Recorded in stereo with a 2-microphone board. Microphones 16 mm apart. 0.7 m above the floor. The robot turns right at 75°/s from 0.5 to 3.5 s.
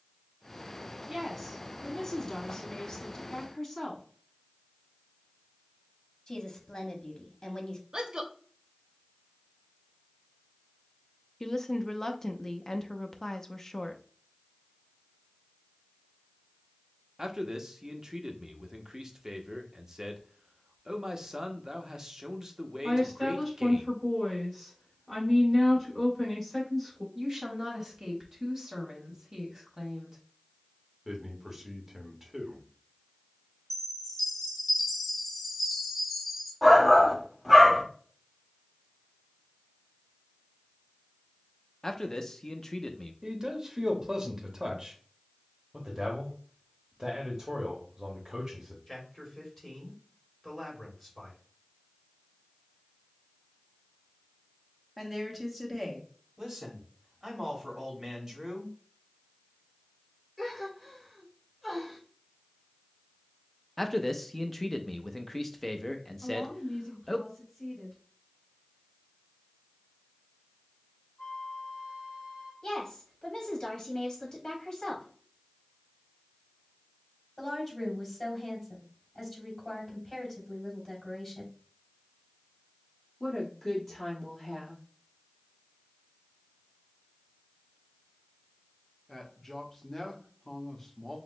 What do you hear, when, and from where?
1.1 s a woman speaking: 30° right, 1.7 m; by 4.0 s 155° left, 1.7 m
6.3 s a woman speaking: 55° left (ahead or behind), 1.0 m
7.9 s a woman speaking: 55° right (ahead or behind), 0.8 m
11.4 s a woman speaking: 35° left (ahead or behind), 0.5 m
17.2 s a man speaking: 40° right (ahead or behind), 0.7 m
22.8 s a woman speaking: 10° left (ahead or behind), 2.5 m
27.1 s a woman speaking: 35° right (ahead or behind), 1.4 m
31.1 s a man speaking: 15° right (ahead or behind), 1.2 m
33.7 s a chime: centre (ahead or behind), 2.5 m
36.6 s a shout: centre (ahead or behind), 1.6 m
41.8 s a man speaking: 40° left (ahead or behind), 0.6 m
43.2 s a man speaking: 35° right (ahead or behind), 1.0 m
45.7 s a man speaking: 35° right (ahead or behind), 1.0 m
48.9 s a man speaking: 10° left (ahead or behind), 2.5 m
55.0 s a woman speaking: 5° left (ahead or behind), 1.3 m
56.4 s a man speaking: 20° right (ahead or behind), 1.9 m
60.4 s a gasp: 5° left (ahead or behind), 2.5 m
63.8 s a man speaking: 15° left (ahead or behind), 0.5 m
66.2 s a woman speaking: centre (ahead or behind), 2.5 m
71.2 s a flute: 15° right (ahead or behind), 2.5 m
72.6 s a woman speaking: 35° left (ahead or behind), 1.3 m
77.4 s a woman speaking: 15° left (ahead or behind), 3 m
83.2 s a woman speaking: 5° left (ahead or behind), 1.6 m
89.1 s a man speaking: 25° left (ahead or behind), 0.9 m